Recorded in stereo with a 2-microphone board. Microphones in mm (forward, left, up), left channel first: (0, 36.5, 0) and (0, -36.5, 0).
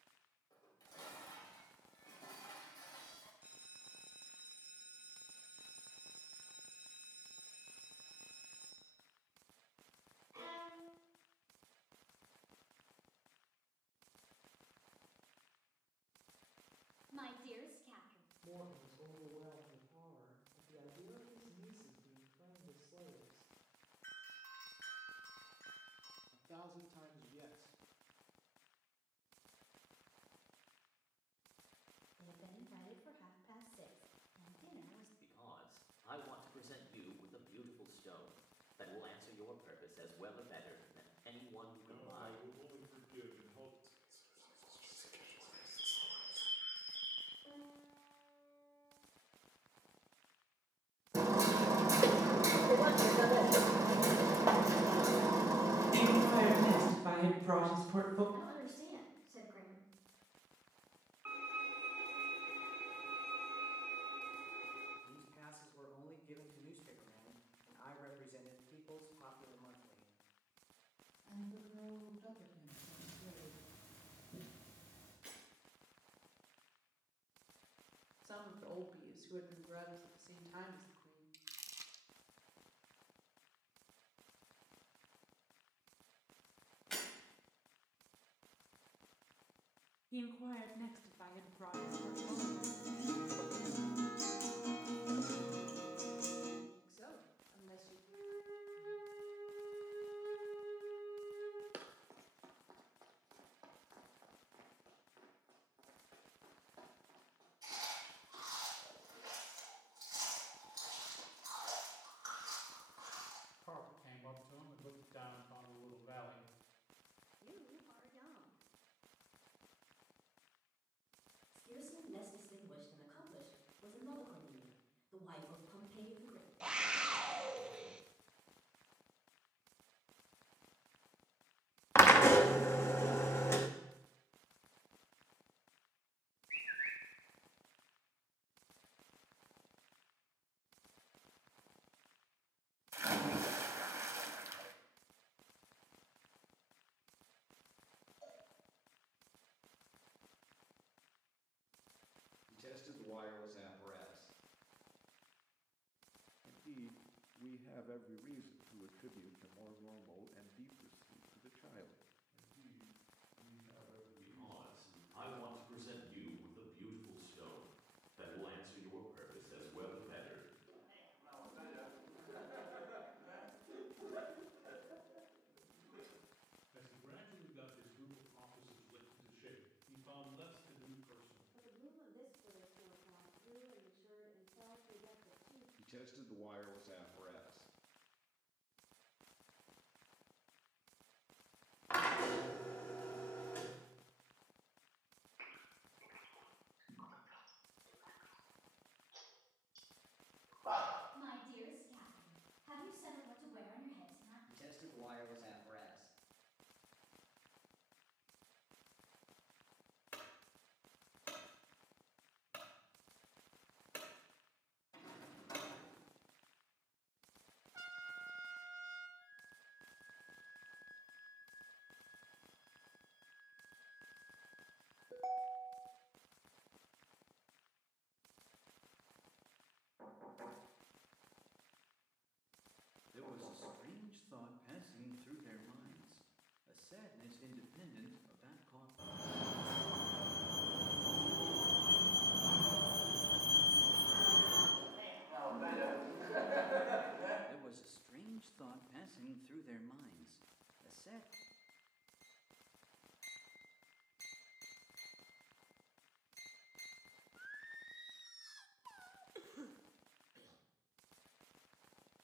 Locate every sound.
0.5 s dishes clattering: 85° left, 2.5 m
3.4 s a bell: 25° right (ahead or behind), 1.3 m
10.3 s a violin: 55° right (ahead or behind), 3.5 m
17.1 s a woman speaking: 20° right (ahead or behind), 1.8 m
18.4 s a woman speaking: 70° right (ahead or behind), 2.5 m
24.0 s a doorbell: 35° left (ahead or behind), 1.5 m
26.3 s a man speaking: 50° right (ahead or behind), 1.5 m
32.2 s a woman speaking: 75° left (ahead or behind), 2.5 m
35.2 s a man speaking: 45° left (ahead or behind), 1.8 m
41.8 s a man speaking: 65° right (ahead or behind), 2.5 m
43.8 s whispering: 40° right (ahead or behind), 1.8 m
45.5 s a bird: 30° left (ahead or behind), 1.2 m
47.4 s a piano: 75° left (ahead or behind), 2.5 m
51.1 s hammering: 50° right (ahead or behind), 1.1 m
55.9 s a woman speaking: 55° right (ahead or behind), 3 m
58.3 s a woman speaking: 55° right (ahead or behind), 6 m
61.2 s a violin: 30° right (ahead or behind), 2 m
65.0 s a man speaking: 30° left (ahead or behind), 2.5 m
71.2 s a woman speaking: 30° right (ahead or behind), 6 m
72.7 s a thud: 25° left (ahead or behind), 5.5 m
75.2 s breaking glass: 20° right (ahead or behind), 5.5 m
78.2 s a woman speaking: 65° right (ahead or behind), 2.5 m
81.3 s crumpling: 45° right (ahead or behind), 0.6 m
86.9 s breaking glass: 5° left (ahead or behind), 3 m
90.1 s a woman speaking: 45° left (ahead or behind), 1.2 m
91.7 s a guitar: 35° left (ahead or behind), 1.2 m
96.7 s a woman speaking: 60° left (ahead or behind), 3 m
98.1 s a flute: 75° right (ahead or behind), 5 m
101.7 s running footsteps: 25° right (ahead or behind), 0.8 m; by 108.5 s 80° right, 6 m
107.6 s chewing: 80° right, 5.5 m
113.6 s a man speaking: 80° left, 3 m
117.4 s a woman speaking: 45° right (ahead or behind), 1.9 m
121.5 s a woman speaking: 5° left (ahead or behind), 6.5 m
126.6 s a scream: 15° right (ahead or behind), 0.6 m
131.9 s a drill: 35° left (ahead or behind), 0.8 m
136.5 s a bird: 60° left (ahead or behind), 1.2 m
142.9 s a splash: 40° right (ahead or behind), 0.7 m
148.2 s a cowbell: 80° left, 4 m
152.5 s a man speaking: 15° left (ahead or behind), 2.5 m
156.4 s a man speaking: 30° left (ahead or behind), 0.9 m
162.3 s a man speaking: 80° right, 6 m
164.2 s a man speaking: 45° right (ahead or behind), 5 m
170.7 s laughter: 60° right (ahead or behind), 2 m
176.7 s a man speaking: 35° right (ahead or behind), 6 m
181.5 s a woman speaking: 80° right, 5 m
185.8 s a man speaking: 10° left (ahead or behind), 1.1 m
191.9 s a drill: 30° left (ahead or behind), 1.9 m
195.4 s a gasp: 60° right (ahead or behind), 6 m
201.1 s a woman speaking: 50° right (ahead or behind), 5.5 m
204.5 s a man speaking: 20° right (ahead or behind), 4.5 m
210.1 s a clunk: 30° left (ahead or behind), 2 m
214.9 s a rattle: 75° left (ahead or behind), 3.5 m
217.7 s a trumpet: 45° right (ahead or behind), 1.4 m
219.2 s a flute: 65° right (ahead or behind), 3.5 m
225.1 s a ringtone: 55° right (ahead or behind), 0.7 m
230.0 s knocking: 20° right (ahead or behind), 6.5 m
233.1 s a man speaking: 20° right (ahead or behind), 1.6 m
239.0 s a fire alarm: 35° left (ahead or behind), 5.5 m
244.8 s laughter: 55° right (ahead or behind), 3 m
247.5 s a man speaking: 10° left (ahead or behind), 0.9 m
251.3 s a clink: 50° left (ahead or behind), 4 m
257.4 s singing: 5° right (ahead or behind), 0.6 m
259.4 s a cough: 50° right (ahead or behind), 1.0 m